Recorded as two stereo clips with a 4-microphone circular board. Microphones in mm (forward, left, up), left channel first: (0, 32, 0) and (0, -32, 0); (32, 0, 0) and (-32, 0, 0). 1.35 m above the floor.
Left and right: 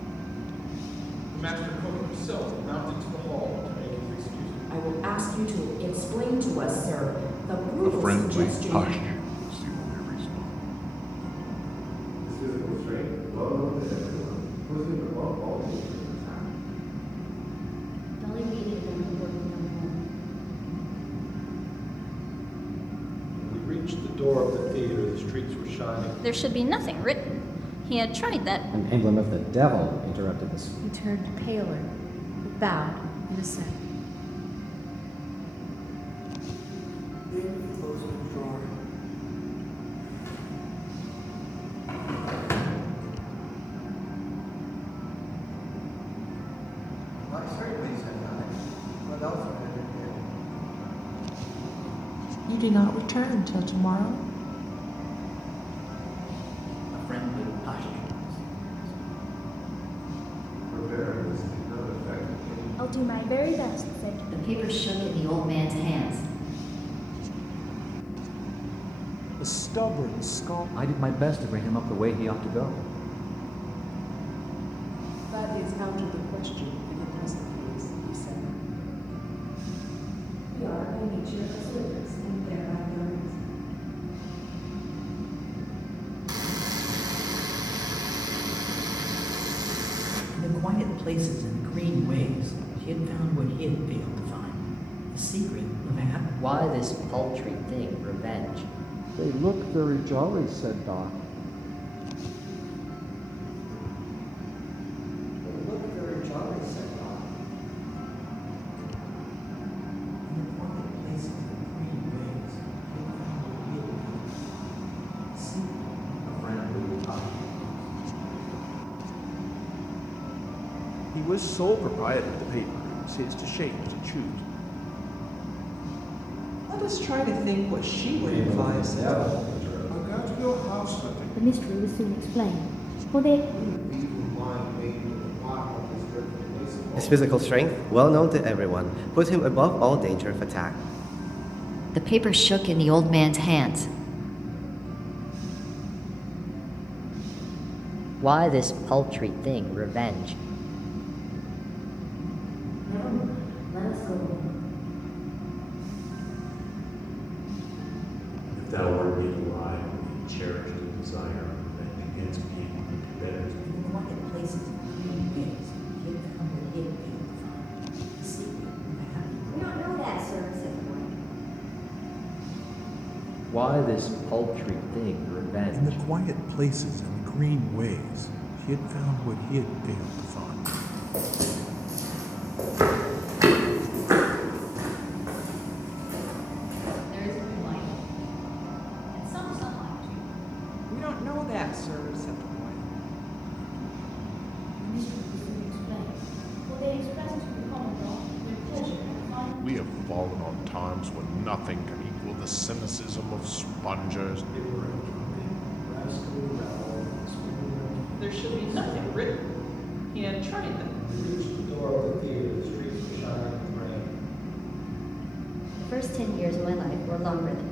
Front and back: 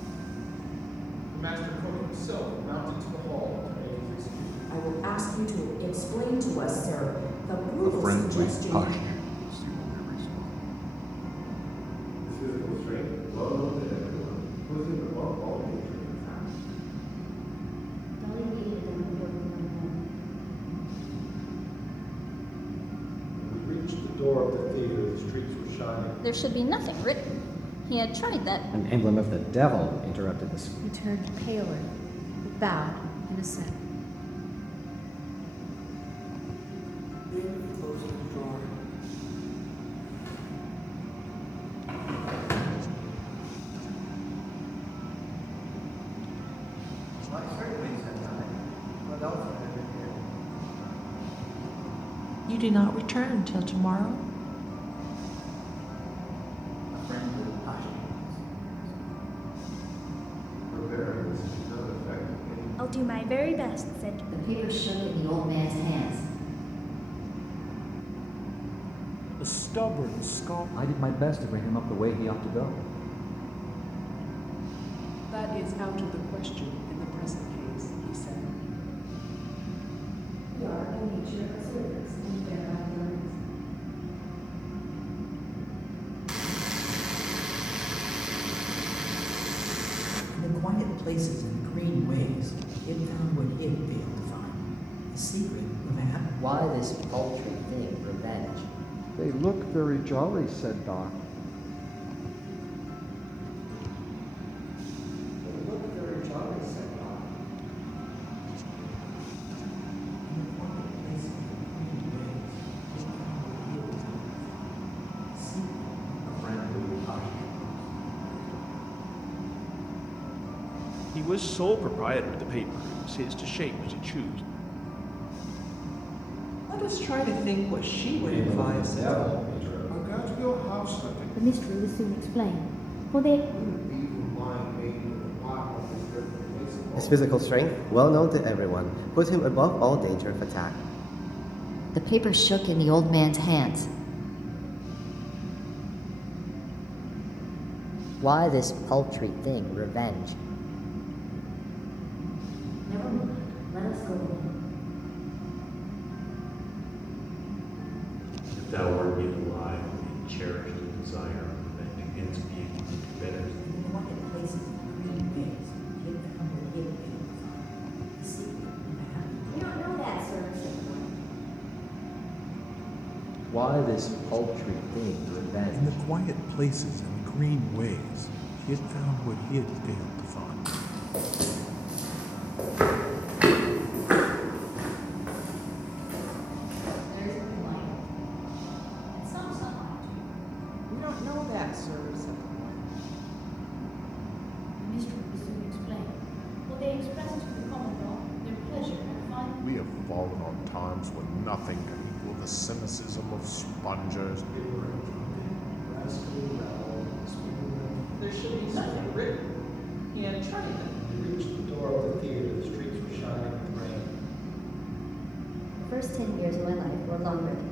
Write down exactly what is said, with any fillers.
Master Cook himself mounted to the hall to make his excuse. I will ask you to explain to us, sir, the brutal suggestion. Hush. See when they respond. This physical strength, well known to everyone, was him above all nature of the time. Delegated them working on home. When we reached the door of the theater, the streets were shining. There should be nothing written. He had tried that. An emblem of the devil interrupted us. He turned paler, bowed in assent. David closed the drawer. Well, certainly, said I. What else would I do here? You do not return till tomorrow? I'll do my very best, said the paper shook in the old man's hands. The stubborn skull. I did my best to bring him up the way he ought to go. That is out of the question in the present case, he said. We are by nature observers and bear our words. In the quiet places and green ways, he had found what he had failed to find. The secret of habit. Why this paltry thing, revenge? They look very jolly, said Doc. They look very jolly, said Doc. In the quiet places and green ways, he had found what he had found. The secret of friendly touch. He was sole proprietor of the paper. It was his to shape as he chose. Let us try to think what she would advise us. I've got to go house hunting. The mystery was soon explained. For they... His physical strength, well known to everyone, put him above all danger of attack. The paper shook in the old man's hands. Why this paltry thing, revenge? Never mind. Let us go. If thou wert yet alive and cherished a desire that against being better. In the quiet places of green ways, he had found what he had failed to find. The secret of the habit. We don't know that, sir, said the boy. Why this paltry thing, revenge? In the quiet places and green ways, he had found what he had failed to find. We have fallen on times when nothing can equal the cynicism of spongers. There should be nothing written. He had tried them. We reached the door of the theater, the streets were shining in rain. The first ten years of my life were longer than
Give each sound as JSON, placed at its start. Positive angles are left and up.
{"t": 1.3, "sound": "a man speaking", "azimuth_deg": -165, "distance_m": 4.5}
{"t": 4.7, "sound": "a woman speaking", "azimuth_deg": -25, "distance_m": 4.0}
{"t": 7.8, "sound": "a man speaking", "azimuth_deg": -165, "distance_m": 1.0}
{"t": 12.2, "sound": "a man speaking", "azimuth_deg": -55, "distance_m": 5.0}
{"t": 18.2, "sound": "a woman speaking", "azimuth_deg": 170, "distance_m": 1.8}
{"t": 23.4, "sound": "a man speaking", "azimuth_deg": -5, "distance_m": 3.5}
{"t": 26.2, "sound": "a woman speaking", "azimuth_deg": -5, "distance_m": 0.7}
{"t": 28.7, "sound": "a man speaking", "azimuth_deg": -90, "distance_m": 0.7}
{"t": 30.8, "sound": "a woman speaking", "azimuth_deg": -135, "distance_m": 1.2}
{"t": 37.3, "sound": "a drawer", "azimuth_deg": 45, "distance_m": 1.9}
{"t": 41.9, "sound": "knocking", "azimuth_deg": 125, "distance_m": 6.5}
{"t": 47.3, "sound": "a man speaking", "azimuth_deg": 120, "distance_m": 4.0}
{"t": 52.5, "sound": "a woman speaking", "azimuth_deg": 80, "distance_m": 0.9}
{"t": 56.9, "sound": "a man speaking", "azimuth_deg": 180, "distance_m": 3.0}
{"t": 60.7, "sound": "a man speaking", "azimuth_deg": -35, "distance_m": 7.5}
{"t": 62.8, "sound": "a woman speaking", "azimuth_deg": 90, "distance_m": 1.0}
{"t": 64.3, "sound": "a woman speaking", "azimuth_deg": 180, "distance_m": 2.5}
{"t": 69.4, "sound": "a man speaking", "azimuth_deg": 55, "distance_m": 0.7}
{"t": 70.8, "sound": "a man speaking", "azimuth_deg": 5, "distance_m": 0.6}
{"t": 75.3, "sound": "a woman speaking", "azimuth_deg": -80, "distance_m": 2.5}
{"t": 80.5, "sound": "a woman speaking", "azimuth_deg": 120, "distance_m": 6.5}
{"t": 86.3, "sound": "a buzzer", "azimuth_deg": -100, "distance_m": 1.3}
{"t": 90.3, "sound": "a man speaking", "azimuth_deg": -20, "distance_m": 2.5}
{"t": 96.4, "sound": "a man speaking", "azimuth_deg": -170, "distance_m": 1.8}
{"t": 99.2, "sound": "a man speaking", "azimuth_deg": -80, "distance_m": 0.6}
{"t": 105.4, "sound": "a man speaking", "azimuth_deg": 140, "distance_m": 6.0}
{"t": 110.2, "sound": "a man speaking", "azimuth_deg": -50, "distance_m": 7.0}
{"t": 116.2, "sound": "a man speaking", "azimuth_deg": 75, "distance_m": 3.5}
{"t": 121.2, "sound": "a man speaking", "azimuth_deg": 80, "distance_m": 0.7}
{"t": 126.7, "sound": "a woman speaking", "azimuth_deg": -55, "distance_m": 2.0}
{"t": 128.1, "sound": "a man speaking", "azimuth_deg": -120, "distance_m": 4.5}
{"t": 129.9, "sound": "a man speaking", "azimuth_deg": 50, "distance_m": 3.0}
{"t": 131.4, "sound": "a woman speaking", "azimuth_deg": 45, "distance_m": 0.7}
{"t": 133.5, "sound": "a man speaking", "azimuth_deg": -60, "distance_m": 5.0}
{"t": 137.0, "sound": "a man speaking", "azimuth_deg": 0, "distance_m": 0.8}
{"t": 141.9, "sound": "a woman speaking", "azimuth_deg": -5, "distance_m": 0.7}
{"t": 148.2, "sound": "a man speaking", "azimuth_deg": -15, "distance_m": 0.5}
{"t": 152.8, "sound": "a woman speaking", "azimuth_deg": 100, "distance_m": 4.0}
{"t": 158.6, "sound": "a man speaking", "azimuth_deg": 65, "distance_m": 4.5}
{"t": 163.6, "sound": "a man speaking", "azimuth_deg": -55, "distance_m": 5.0}
{"t": 169.5, "sound": "a woman speaking", "azimuth_deg": -60, "distance_m": 7.0}
{"t": 173.5, "sound": "a man speaking", "azimuth_deg": 25, "distance_m": 0.9}
{"t": 175.7, "sound": "a man speaking", "azimuth_deg": -45, "distance_m": 0.7}
{"t": 180.7, "sound": "footsteps", "azimuth_deg": -105, "distance_m": 2.0}
{"t": 187.1, "sound": "a woman speaking", "azimuth_deg": -165, "distance_m": 6.0}
{"t": 190.9, "sound": "a woman speaking", "azimuth_deg": 170, "distance_m": 1.7}
{"t": 194.8, "sound": "a woman speaking", "azimuth_deg": -85, "distance_m": 6.0}
{"t": 199.6, "sound": "a man speaking", "azimuth_deg": -10, "distance_m": 0.9}
{"t": 204.5, "sound": "a man speaking", "azimuth_deg": -155, "distance_m": 4.5}
{"t": 208.2, "sound": "a woman speaking", "azimuth_deg": -165, "distance_m": 4.0}
{"t": 210.9, "sound": "a man speaking", "azimuth_deg": 90, "distance_m": 8.0}
{"t": 215.8, "sound": "a woman speaking", "azimuth_deg": 170, "distance_m": 2.5}